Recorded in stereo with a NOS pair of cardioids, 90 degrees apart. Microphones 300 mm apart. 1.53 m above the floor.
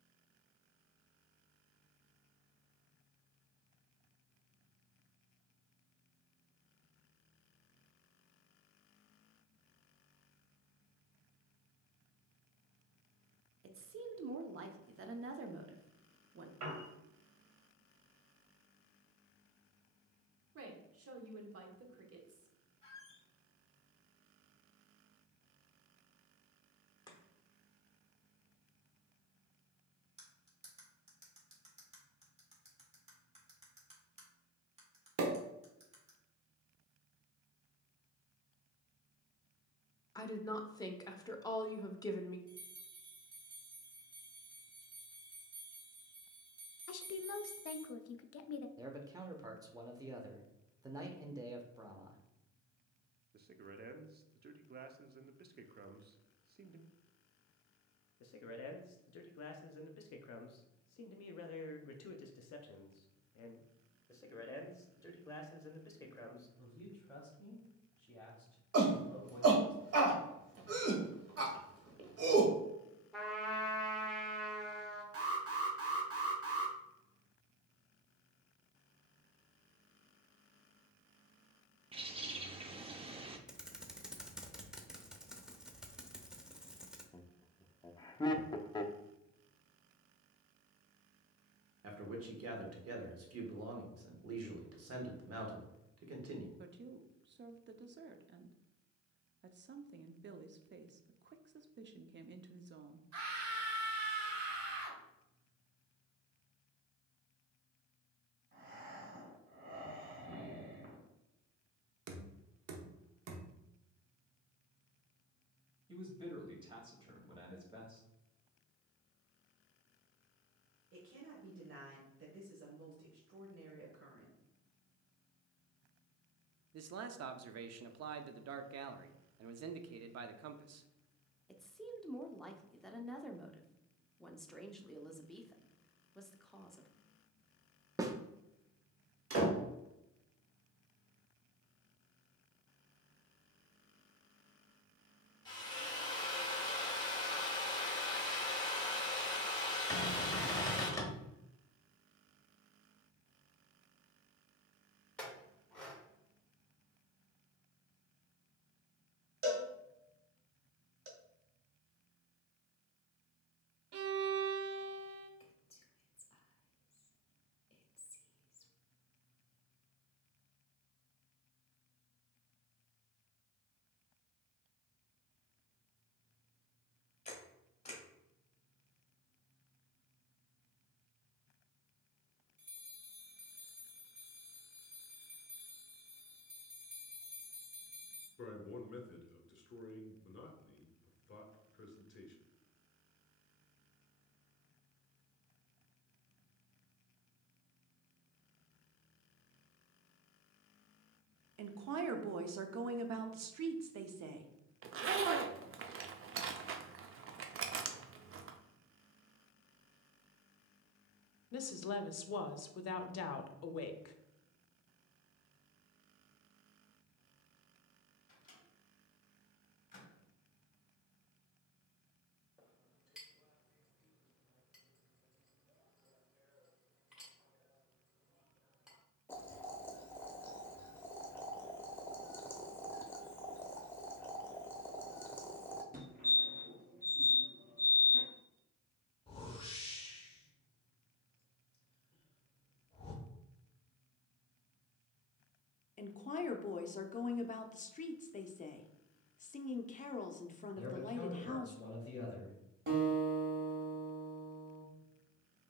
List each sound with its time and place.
13.6 s a woman speaking: 50° right, 0.7 m
16.6 s a piano: 65° right, 1.9 m
20.6 s a woman speaking: 55° right, 1.1 m
22.8 s a squeak: 20° left, 1.7 m
27.1 s chopping: 15° left, 0.9 m
30.2 s cutlery clinking: 25° right, 1.8 m
35.2 s a pop: 60° right, 1.0 m
40.1 s a woman speaking: 15° left, 0.6 m
42.5 s a bell: 25° right, 1.7 m
46.9 s a woman speaking: 55° left, 0.6 m
48.8 s a man speaking: 10° right, 0.9 m
53.3 s a man speaking: 35° right, 0.6 m
58.2 s a man speaking: 65° left, 0.6 m
64.1 s a man speaking: 10° left, 1.1 m
66.6 s a man speaking: 5° left, 1.1 m
68.7 s a shout: 55° right, 1.4 m
73.1 s a trumpet: straight ahead, 1.3 m
75.1 s an alarm: 50° right, 1.5 m
81.9 s a bird: 20° right, 0.6 m
83.5 s typing on a keyboard: straight ahead, 0.6 m
87.1 s laughter: 15° left, 0.6 m
91.8 s a man speaking: 55° right, 1.3 m
96.6 s a woman speaking: 40° right, 0.6 m
103.1 s a scream: 60° right, 1.2 m
108.5 s breathing: 40° right, 2 m
112.1 s knocking: 65° right, 0.9 m
115.9 s a man speaking: 15° right, 2 m
120.9 s a woman speaking: 45° right, 1.2 m
126.7 s a man speaking: 60° right, 0.6 m
131.5 s a woman speaking: straight ahead, 0.5 m
138.0 s a snare drum: 10° right, 0.5 m
139.3 s a door slam: 50° right, 1.7 m
145.4 s a drill: 15° left, 1.2 m
149.9 s a cupboard door: 10° left, 0.9 m
155.2 s a clink: 5° left, 1.7 m
159.4 s a cowbell: 45° right, 1.6 m
163.9 s a violin: 60° right, 0.5 m
165.4 s whispering: 20° left, 1.7 m
177.2 s a camera shutter: 20° left, 1.6 m
182.6 s a bell: 35° right, 2 m
188.4 s a man speaking: 45° left, 1.6 m
201.6 s a woman speaking: 65° right, 0.7 m
204.8 s a zipper: 45° right, 0.5 m
211.5 s a woman speaking: 65° left, 0.6 m
218.3 s a microwave: 30° left, 1.6 m
222.6 s a clink: straight ahead, 2 m
229.3 s boiling: 10° left, 0.7 m
235.9 s a fire alarm: 30° right, 2.0 m
239.3 s a whoosh: 20° left, 1.0 m
246.0 s a woman speaking: 25° left, 0.6 m
250.8 s a man speaking: 35° left, 1.9 m
252.9 s a guitar: 40° right, 1.8 m